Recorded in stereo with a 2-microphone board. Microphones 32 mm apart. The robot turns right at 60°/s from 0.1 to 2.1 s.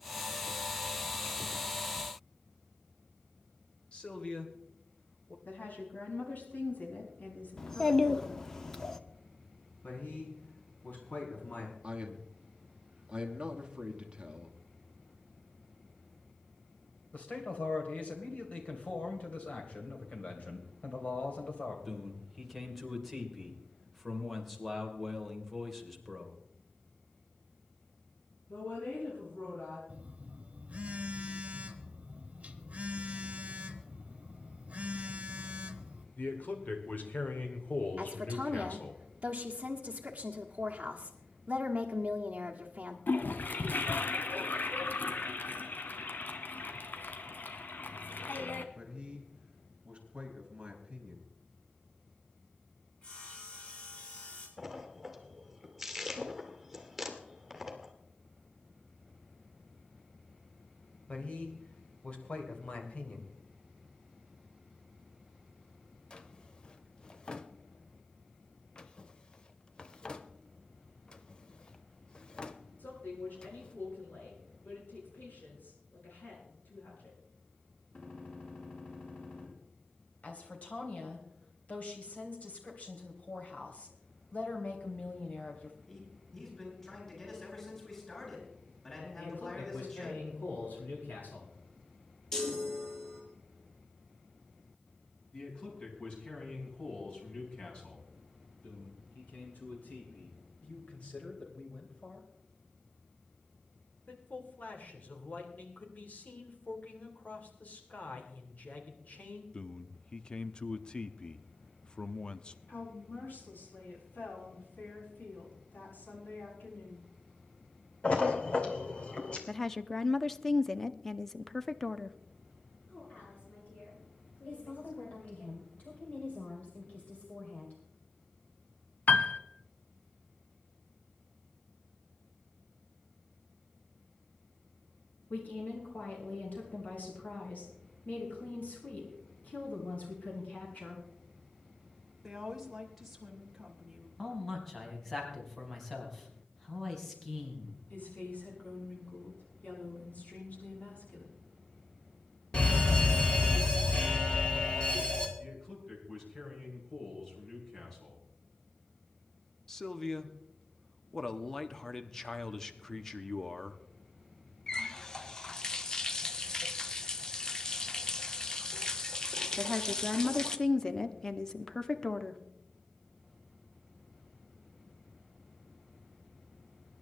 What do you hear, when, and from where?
3.9 s a man speaking: 35° left (ahead or behind), 2.0 m
5.5 s a woman speaking: 65° left (ahead or behind), 4 m
7.6 s a child speaking: 20° left (ahead or behind), 0.8 m
9.8 s a man speaking: 65° left (ahead or behind), 6 m
11.8 s a man speaking: 30° right (ahead or behind), 1.2 m
17.1 s a man speaking: 45° left (ahead or behind), 3 m
21.9 s a man speaking: 5° left (ahead or behind), 2.5 m
28.5 s a woman speaking: 80° left, 5.5 m
29.9 s a phone buzzing: 45° right (ahead or behind), 1.2 m
36.2 s a man speaking: 65° left (ahead or behind), 2 m
38.0 s a woman speaking: 40° right (ahead or behind), 1.5 m
43.1 s a toilet flushing: 70° left (ahead or behind), 1.1 m
48.8 s a man speaking: 35° right (ahead or behind), 4 m
53.0 s sawing: 35° left (ahead or behind), 4.5 m
54.6 s a splash: 5° right (ahead or behind), 2.0 m
61.1 s a man speaking: 45° left (ahead or behind), 3 m
66.1 s a drawer: 25° left (ahead or behind), 0.8 m
72.8 s a woman speaking: 80° left, 7.5 m
78.0 s a gunshot: 35° left (ahead or behind), 7.5 m
80.2 s a woman speaking: 50° left (ahead or behind), 3 m
85.9 s a man speaking: 15° left (ahead or behind), 7.5 m
89.2 s a man speaking: 80° left, 7.5 m
92.3 s a chime: 20° left (ahead or behind), 2.5 m
95.3 s a man speaking: 35° left (ahead or behind), 4.5 m
98.6 s a man speaking: 60° left (ahead or behind), 5 m
100.6 s a man speaking: 45° left (ahead or behind), 3.5 m
104.1 s a man speaking: 60° left (ahead or behind), 2.5 m
109.5 s a man speaking: 30° left (ahead or behind), 0.6 m
112.7 s a woman speaking: 80° left, 6 m
118.0 s a splash: 40° left (ahead or behind), 2 m
119.5 s a woman speaking: 15° left (ahead or behind), 0.6 m
122.9 s a woman speaking: 65° left (ahead or behind), 8.5 m
124.5 s a woman speaking: 50° left (ahead or behind), 2 m
129.1 s a piano: 60° left (ahead or behind), 0.9 m
135.3 s a woman speaking: 60° left (ahead or behind), 5.5 m
142.2 s a woman speaking: 5° right (ahead or behind), 3 m
144.2 s a man speaking: 10° left (ahead or behind), 4 m
147.9 s a woman speaking: 55° left (ahead or behind), 7.5 m
152.5 s a fire alarm: 35° left (ahead or behind), 2.5 m
155.4 s a man speaking: 15° left (ahead or behind), 5.5 m
159.7 s a man speaking: 15° left (ahead or behind), 0.9 m
164.7 s a running tap: 25° left (ahead or behind), 0.7 m
169.6 s a woman speaking: 25° left (ahead or behind), 1.1 m